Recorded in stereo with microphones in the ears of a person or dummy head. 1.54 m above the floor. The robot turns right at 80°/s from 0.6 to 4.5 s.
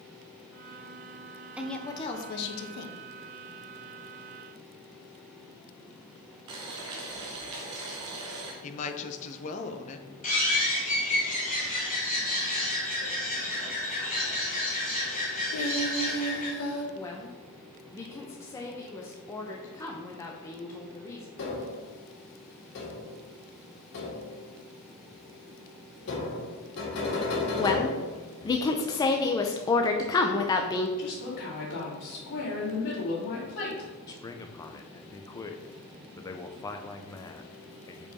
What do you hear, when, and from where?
1.6 s a woman speaking: 10° right, 1.1 m; by 3.0 s 100° left, 1.1 m
6.5 s boiling: 25° right (ahead or behind), 0.7 m
8.6 s a woman speaking: 40° left (ahead or behind), 0.8 m
10.2 s a bird: 35° left (ahead or behind), 1.3 m
15.5 s singing: 70° left (ahead or behind), 1.4 m
16.9 s a woman speaking: 15° left (ahead or behind), 0.9 m
21.4 s tapping: 60° left (ahead or behind), 2.5 m
27.6 s a woman speaking: 20° left (ahead or behind), 0.6 m
31.0 s a woman speaking: 55° left (ahead or behind), 3 m
34.1 s a man speaking: 15° left (ahead or behind), 0.5 m